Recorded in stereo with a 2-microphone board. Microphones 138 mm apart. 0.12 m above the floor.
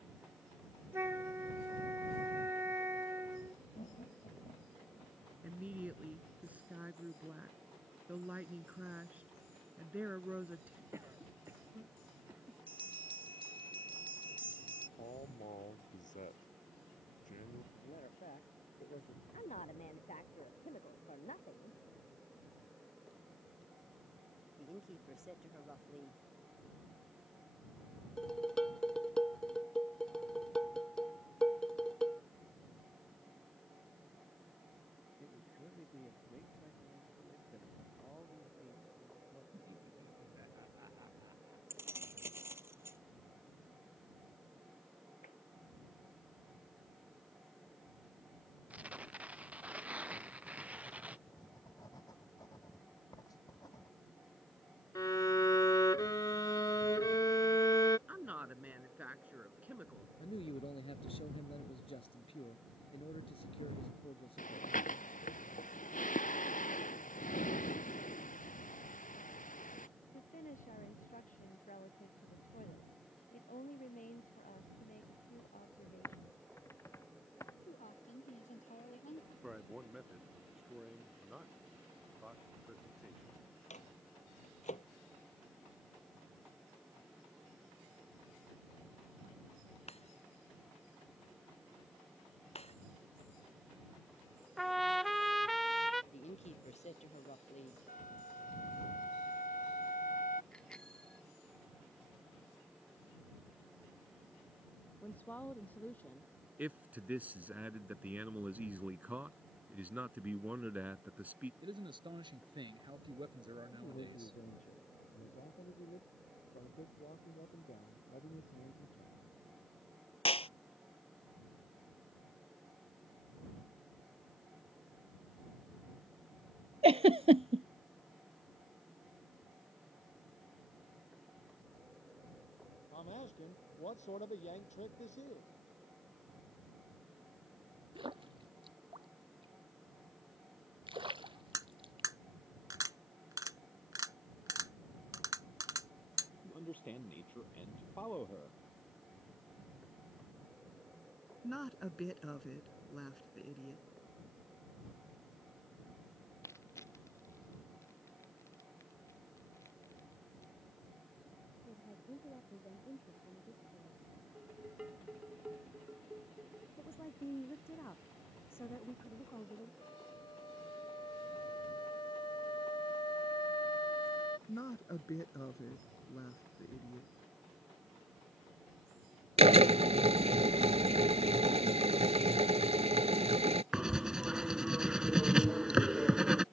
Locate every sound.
0.9 s a flute: 20° right (ahead or behind)
3.8 s laughter: 55° left (ahead or behind)
5.4 s a woman speaking: 10° right (ahead or behind)
10.9 s a cough: 20° right (ahead or behind)
12.7 s a bell: 45° right (ahead or behind)
15.0 s a man speaking: 70° left (ahead or behind)
17.7 s a man speaking: 75° left (ahead or behind)
19.3 s a woman speaking: 60° left (ahead or behind)
24.6 s a woman speaking: 5° right (ahead or behind)
28.2 s dishes clattering: 5° left (ahead or behind)
35.2 s a man speaking: centre (ahead or behind)
39.5 s laughter: 25° right (ahead or behind)
41.7 s keys jangling: 20° right (ahead or behind)
45.2 s tapping: 80° left
48.7 s tearing paper: 10° right (ahead or behind)
51.3 s writing: 25° left (ahead or behind)
55.0 s a violin: 25° left (ahead or behind)
58.1 s a woman speaking: 10° right (ahead or behind)
60.2 s a man speaking: 45° left (ahead or behind)
64.4 s breathing: 80° left
70.1 s a woman speaking: 75° left (ahead or behind)
76.0 s typing on a keyboard: 20° left (ahead or behind)
77.7 s a woman speaking: 65° left (ahead or behind)
79.4 s a man speaking: centre (ahead or behind)
83.7 s a microwave: 65° left (ahead or behind)
89.9 s breaking glass: 50° left (ahead or behind)
94.6 s a trumpet: centre (ahead or behind)
96.1 s a woman speaking: 55° left (ahead or behind)
97.9 s a flute: 85° left
100.5 s a bicycle bell: 10° left (ahead or behind)
105.0 s a woman speaking: 10° left (ahead or behind)
106.6 s a man speaking: 10° right (ahead or behind)
111.6 s a man speaking: 35° right (ahead or behind)
113.7 s a man speaking: 65° left (ahead or behind)
120.2 s a clap: 50° left (ahead or behind)
126.8 s a giggle: 50° right (ahead or behind)
132.9 s a man speaking: 60° left (ahead or behind)
137.9 s a splash: 40° right (ahead or behind)
141.5 s cutlery clinking: 25° right (ahead or behind)
146.4 s a man speaking: 15° left (ahead or behind)
151.4 s a woman speaking: 5° left (ahead or behind)
156.4 s crushing: 20° left (ahead or behind)
161.7 s a woman speaking: 10° left (ahead or behind)
164.3 s dishes clattering: 10° right (ahead or behind)
166.8 s a woman speaking: 20° left (ahead or behind)
169.8 s a flute: 35° left (ahead or behind)
174.5 s a woman speaking: 25° left (ahead or behind)
179.4 s a drill: 50° right (ahead or behind)
183.7 s writing: 5° right (ahead or behind)